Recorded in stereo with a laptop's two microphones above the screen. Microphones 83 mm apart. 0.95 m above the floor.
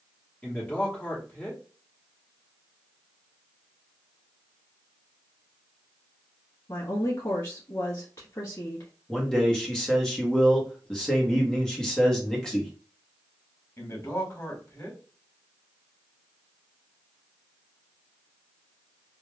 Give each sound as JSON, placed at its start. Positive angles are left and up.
{"t": 0.4, "sound": "a man speaking", "side_deg": 25, "distance_m": 0.9}
{"t": 6.7, "sound": "a woman speaking", "side_deg": 55, "distance_m": 1.1}
{"t": 9.1, "sound": "a man speaking", "side_deg": 10, "distance_m": 0.8}
{"t": 13.8, "sound": "a man speaking", "side_deg": 45, "distance_m": 1.3}